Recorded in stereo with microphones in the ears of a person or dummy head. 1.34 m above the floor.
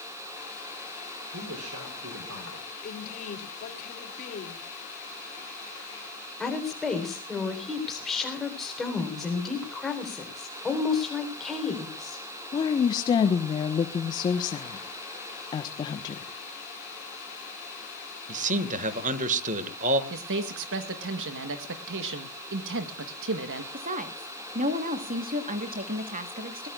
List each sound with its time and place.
1.3 s a man speaking: 85° right, 3.5 m
2.8 s a woman speaking: 45° left (ahead or behind), 3 m
6.4 s a woman speaking: centre (ahead or behind), 4 m
12.5 s a woman speaking: 25° left (ahead or behind), 1.2 m
18.3 s a man speaking: 40° right (ahead or behind), 1.6 m
20.1 s a man speaking: 70° right (ahead or behind), 1.1 m
23.7 s a woman speaking: 45° right (ahead or behind), 1.3 m